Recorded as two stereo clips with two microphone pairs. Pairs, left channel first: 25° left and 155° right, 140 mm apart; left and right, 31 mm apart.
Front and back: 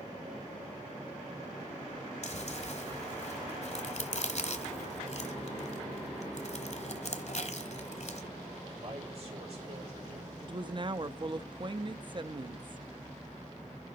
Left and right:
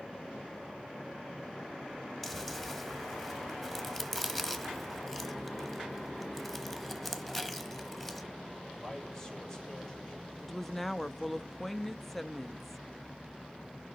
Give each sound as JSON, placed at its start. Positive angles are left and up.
{"t": 2.2, "sound": "chewing", "azimuth_deg": 5, "distance_m": 1.2}
{"t": 8.7, "sound": "a man speaking", "azimuth_deg": 160, "distance_m": 4.0}
{"t": 10.4, "sound": "a woman speaking", "azimuth_deg": 170, "distance_m": 0.6}